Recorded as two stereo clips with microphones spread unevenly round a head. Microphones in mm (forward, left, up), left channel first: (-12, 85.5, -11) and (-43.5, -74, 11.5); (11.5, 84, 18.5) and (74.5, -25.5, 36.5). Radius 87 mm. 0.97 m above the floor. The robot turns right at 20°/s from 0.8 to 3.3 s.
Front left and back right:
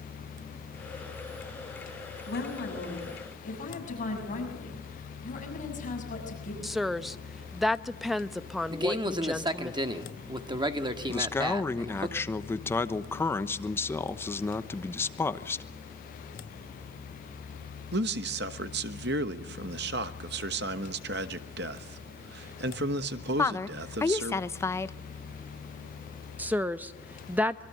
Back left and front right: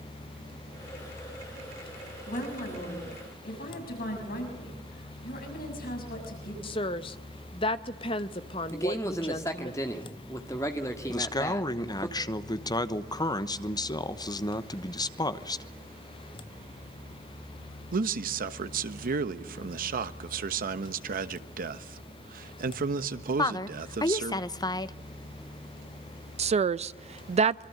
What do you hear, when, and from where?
2.3 s a woman speaking: 105° left, 6.5 m; by 6.5 s 125° left, 6.5 m
6.6 s a woman speaking: 165° left, 1.0 m
8.7 s a man speaking: 170° right, 1.9 m
11.1 s a man speaking: 135° left, 1.0 m
17.9 s a man speaking: 70° right, 1.2 m
23.4 s a woman speaking: 130° left, 0.8 m
26.4 s a woman speaking: 15° right, 0.6 m